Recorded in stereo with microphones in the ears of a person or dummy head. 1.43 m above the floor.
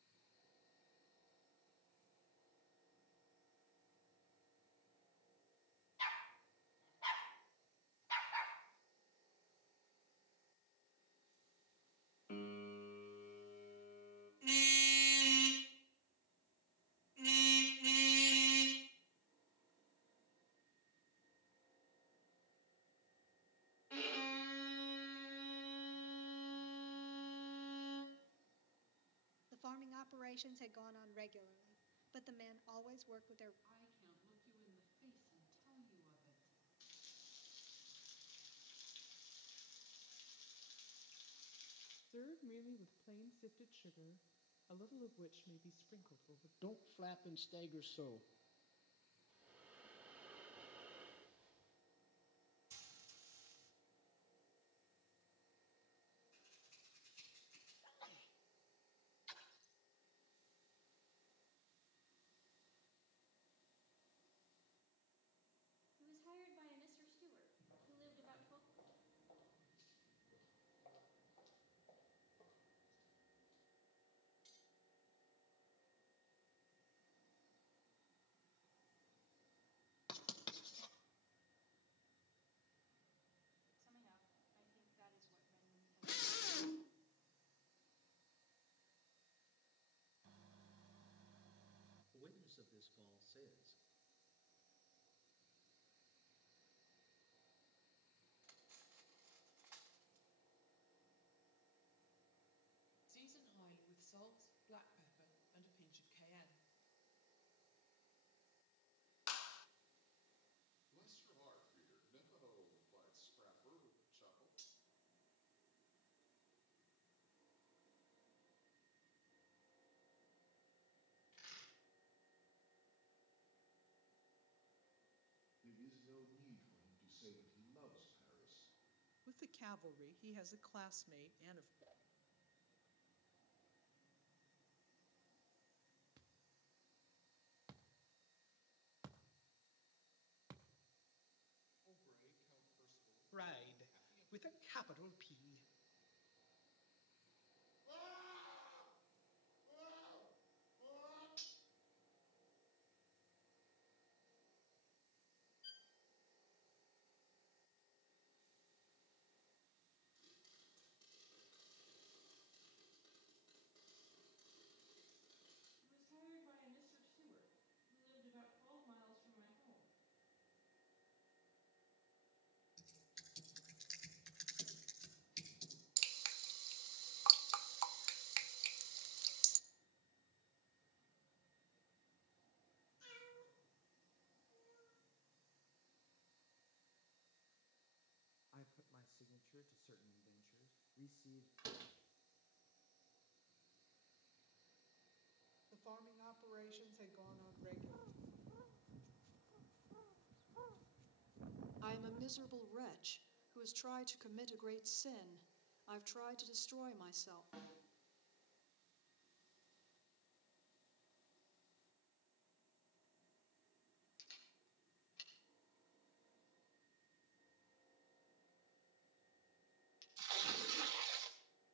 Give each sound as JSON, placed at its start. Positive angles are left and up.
{"t": 6.0, "sound": "a dog barking", "side_deg": 35, "distance_m": 4.5}
{"t": 12.3, "sound": "a piano", "side_deg": 50, "distance_m": 1.7}
{"t": 14.4, "sound": "a car horn", "side_deg": -15, "distance_m": 4.0}
{"t": 23.9, "sound": "a violin", "side_deg": 10, "distance_m": 2.0}
{"t": 29.5, "sound": "a woman speaking", "side_deg": -60, "distance_m": 0.7}
{"t": 33.6, "sound": "a woman speaking", "side_deg": -25, "distance_m": 4.0}
{"t": 36.8, "sound": "a running tap", "side_deg": 75, "distance_m": 1.5}
{"t": 42.1, "sound": "a woman speaking", "side_deg": 35, "distance_m": 0.5}
{"t": 46.6, "sound": "a man speaking", "side_deg": 35, "distance_m": 0.5}
{"t": 49.3, "sound": "breathing", "side_deg": -10, "distance_m": 1.0}
{"t": 52.7, "sound": "frying", "side_deg": -15, "distance_m": 1.5}
{"t": 56.3, "sound": "scissors", "side_deg": 55, "distance_m": 6.0}
{"t": 57.8, "sound": "a sneeze", "side_deg": 25, "distance_m": 0.9}
{"t": 59.3, "sound": "a splash", "side_deg": 5, "distance_m": 3.5}
{"t": 66.0, "sound": "a woman speaking", "side_deg": -5, "distance_m": 3.5}
{"t": 67.6, "sound": "footsteps", "side_deg": 55, "distance_m": 3.0}
{"t": 74.5, "sound": "cutlery clinking", "side_deg": 0, "distance_m": 6.0}
{"t": 80.1, "sound": "writing", "side_deg": 30, "distance_m": 1.2}
{"t": 83.8, "sound": "a woman speaking", "side_deg": -10, "distance_m": 3.0}
{"t": 86.0, "sound": "a scream", "side_deg": 55, "distance_m": 1.0}
{"t": 90.2, "sound": "a microwave", "side_deg": -65, "distance_m": 1.1}
{"t": 92.1, "sound": "a man speaking", "side_deg": -5, "distance_m": 2.5}
{"t": 98.4, "sound": "cutlery clinking", "side_deg": -5, "distance_m": 1.8}
{"t": 103.1, "sound": "a woman speaking", "side_deg": 55, "distance_m": 2.0}
{"t": 109.3, "sound": "a clap", "side_deg": 80, "distance_m": 0.6}
{"t": 110.9, "sound": "a man speaking", "side_deg": 35, "distance_m": 4.0}
{"t": 114.6, "sound": "cutlery clinking", "side_deg": 10, "distance_m": 1.3}
{"t": 121.3, "sound": "a crack", "side_deg": 45, "distance_m": 10.0}
{"t": 125.6, "sound": "a man speaking", "side_deg": 15, "distance_m": 3.0}
{"t": 129.3, "sound": "a woman speaking", "side_deg": -65, "distance_m": 0.6}
{"t": 131.8, "sound": "a whoosh", "side_deg": -10, "distance_m": 1.0}
{"t": 136.2, "sound": "a thud", "side_deg": -20, "distance_m": 0.8}
{"t": 141.8, "sound": "a man speaking", "side_deg": 60, "distance_m": 5.0}
{"t": 143.3, "sound": "a man speaking", "side_deg": 70, "distance_m": 1.0}
{"t": 147.8, "sound": "a scream", "side_deg": 55, "distance_m": 6.5}
{"t": 151.4, "sound": "cutlery clinking", "side_deg": 10, "distance_m": 0.9}
{"t": 155.6, "sound": "a violin", "side_deg": 50, "distance_m": 1.7}
{"t": 160.2, "sound": "a pop", "side_deg": 25, "distance_m": 7.0}
{"t": 165.8, "sound": "a woman speaking", "side_deg": -15, "distance_m": 8.5}
{"t": 172.8, "sound": "typing on a keyboard", "side_deg": 0, "distance_m": 3.0}
{"t": 176.0, "sound": "dripping", "side_deg": -75, "distance_m": 0.6}
{"t": 183.0, "sound": "a cat meowing", "side_deg": 80, "distance_m": 5.5}
{"t": 188.5, "sound": "a man speaking", "side_deg": 55, "distance_m": 0.8}
{"t": 191.6, "sound": "a door slam", "side_deg": -15, "distance_m": 0.9}
{"t": 195.7, "sound": "a woman speaking", "side_deg": -30, "distance_m": 1.8}
{"t": 197.2, "sound": "a bird", "side_deg": -50, "distance_m": 0.6}
{"t": 201.8, "sound": "a woman speaking", "side_deg": -80, "distance_m": 0.8}
{"t": 207.5, "sound": "a snare drum", "side_deg": 0, "distance_m": 5.5}
{"t": 214.2, "sound": "a camera shutter", "side_deg": 70, "distance_m": 2.5}
{"t": 220.2, "sound": "tearing paper", "side_deg": -20, "distance_m": 0.7}